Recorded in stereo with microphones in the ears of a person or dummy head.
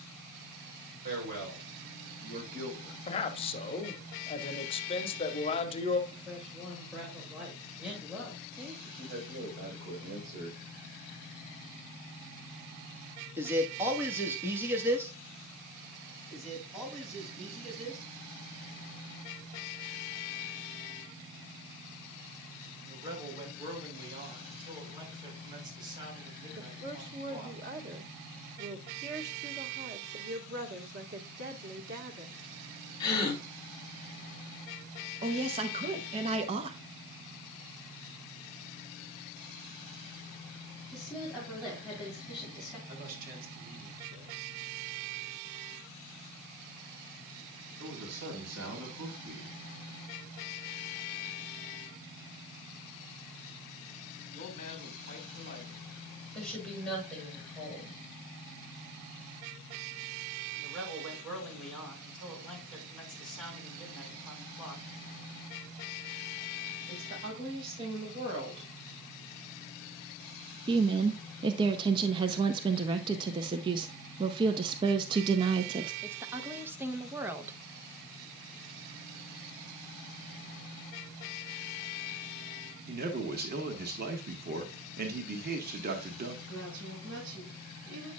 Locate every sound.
1.0 s a man speaking: 50° right (ahead or behind), 5.5 m; by 3.0 s 35° right (ahead or behind), 5.5 m
3.1 s a man speaking: 25° left (ahead or behind), 0.8 m
6.1 s a man speaking: 5° right (ahead or behind), 2.5 m
8.8 s a man speaking: 60° right (ahead or behind), 4 m
13.4 s a man speaking: 15° right (ahead or behind), 1.4 m
16.3 s a man speaking: 35° right (ahead or behind), 5 m
22.8 s a man speaking: 30° right (ahead or behind), 4 m
26.6 s a woman speaking: 50° right (ahead or behind), 1.3 m
33.0 s a gasp: 20° left (ahead or behind), 2 m
35.2 s a woman speaking: 35° right (ahead or behind), 0.8 m
40.9 s a woman speaking: 5° right (ahead or behind), 3.5 m
42.9 s a man speaking: 45° right (ahead or behind), 2.5 m
47.8 s a man speaking: 75° right (ahead or behind), 2 m
54.3 s a man speaking: 40° left (ahead or behind), 3.5 m
56.3 s a woman speaking: centre (ahead or behind), 5.5 m
60.5 s a man speaking: centre (ahead or behind), 4.5 m
66.9 s a woman speaking: 30° right (ahead or behind), 4 m
70.7 s a woman speaking: 25° right (ahead or behind), 0.5 m
76.0 s a woman speaking: 15° right (ahead or behind), 0.7 m
82.9 s a man speaking: 45° right (ahead or behind), 1.2 m
86.5 s a woman speaking: 40° right (ahead or behind), 5 m